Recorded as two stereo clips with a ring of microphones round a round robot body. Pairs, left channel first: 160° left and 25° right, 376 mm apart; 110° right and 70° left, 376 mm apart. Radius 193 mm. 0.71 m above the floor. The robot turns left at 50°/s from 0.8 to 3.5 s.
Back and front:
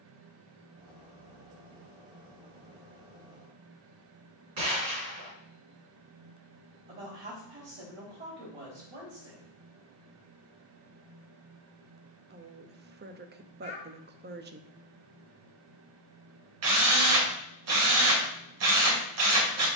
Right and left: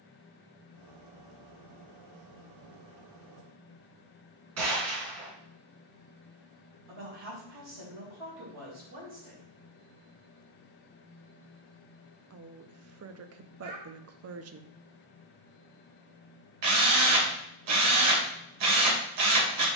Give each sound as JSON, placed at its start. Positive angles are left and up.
{"t": 4.6, "sound": "a gunshot", "azimuth_deg": 15, "distance_m": 3.0}
{"t": 6.9, "sound": "a woman speaking", "azimuth_deg": 40, "distance_m": 3.5}
{"t": 12.3, "sound": "a woman speaking", "azimuth_deg": 30, "distance_m": 0.7}
{"t": 13.6, "sound": "a child speaking", "azimuth_deg": 50, "distance_m": 2.0}
{"t": 16.6, "sound": "a drill", "azimuth_deg": 30, "distance_m": 2.5}